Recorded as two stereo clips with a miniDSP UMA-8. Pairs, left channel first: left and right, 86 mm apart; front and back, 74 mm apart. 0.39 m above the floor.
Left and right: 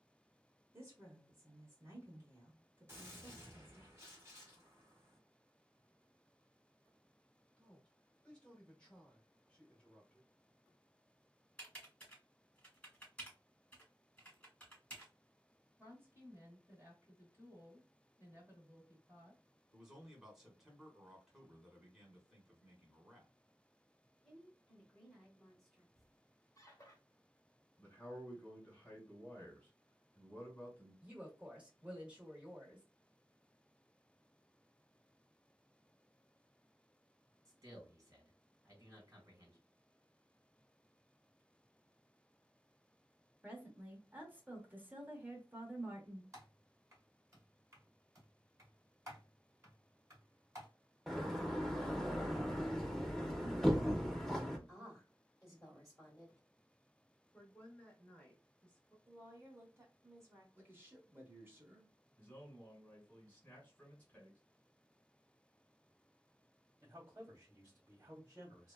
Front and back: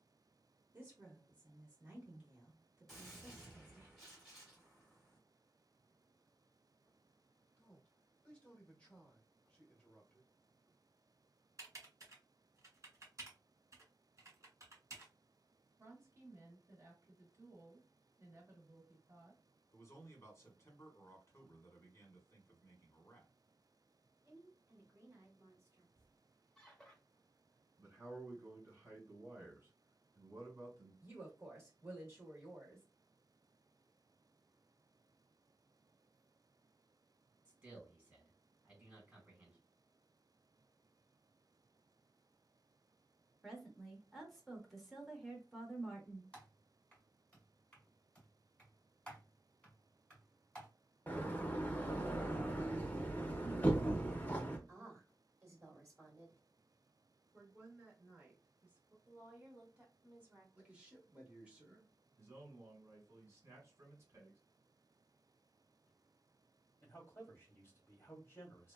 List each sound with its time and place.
0.7 s a woman speaking: 125° right, 1.0 m
2.9 s a gunshot: 90° right, 1.5 m
7.6 s a man speaking: 35° left, 1.1 m
11.6 s typing on a keyboard: 155° left, 1.8 m
15.8 s a woman speaking: 145° right, 1.2 m
19.7 s a man speaking: 10° right, 1.2 m
24.2 s a woman speaking: 170° left, 1.6 m
25.9 s a squeak: 75° left, 0.8 m
27.8 s a man speaking: 155° left, 1.8 m
31.0 s a woman speaking: 155° right, 1.2 m
37.5 s a man speaking: 115° right, 1.7 m
43.4 s a woman speaking: 90° right, 0.8 m
46.3 s typing on a keyboard: 65° right, 1.4 m
51.1 s a door slam: 5° left, 0.6 m
54.7 s a woman speaking: 165° left, 1.6 m
57.3 s a woman speaking: 145° left, 0.8 m
59.1 s a woman speaking: 120° right, 1.0 m
60.5 s a man speaking: 120° right, 1.1 m
62.2 s a man speaking: 155° left, 1.7 m
66.8 s a man speaking: 40° right, 1.2 m